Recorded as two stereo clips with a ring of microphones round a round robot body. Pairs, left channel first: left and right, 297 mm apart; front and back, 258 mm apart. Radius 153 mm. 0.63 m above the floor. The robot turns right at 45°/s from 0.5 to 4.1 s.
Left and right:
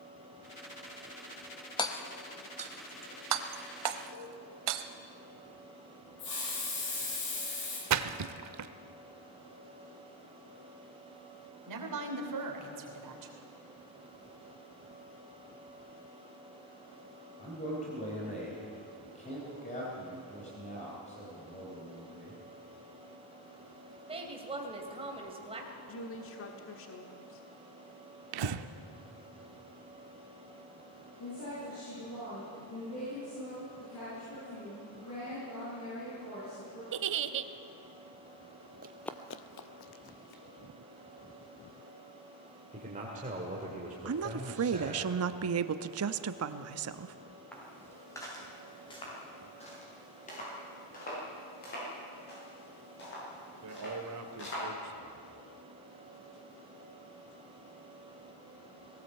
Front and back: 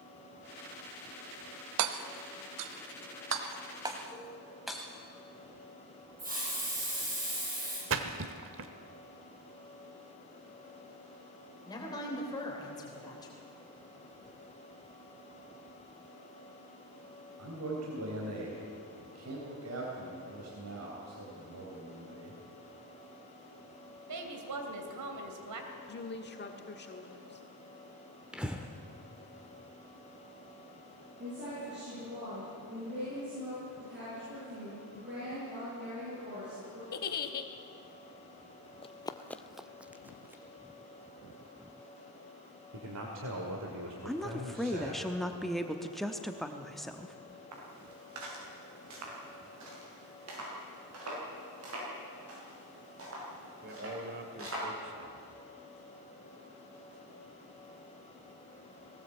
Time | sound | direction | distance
1.8 | hammering | 165° left | 1.0 m
4.1 | a cowbell | 90° left | 8 m
6.2 | a hiss | 120° left | 9 m
7.9 | a splash | 130° right | 0.8 m
11.7 | a woman speaking | 75° right | 3 m
17.4 | a man speaking | 160° left | 3.5 m
24.1 | a woman speaking | 160° right | 3 m
25.9 | a woman speaking | 45° left | 1.4 m
28.3 | breathing | 95° right | 0.8 m
31.2 | a woman speaking | 135° left | 9.5 m
36.9 | a giggle | 50° right | 0.5 m
38.8 | running footsteps | 55° right | 0.7 m
42.7 | a man speaking | 155° right | 2.5 m
44.0 | a woman speaking | 90° right | 0.7 m
47.5 | footsteps | 175° left | 6 m
53.6 | a man speaking | 125° right | 2 m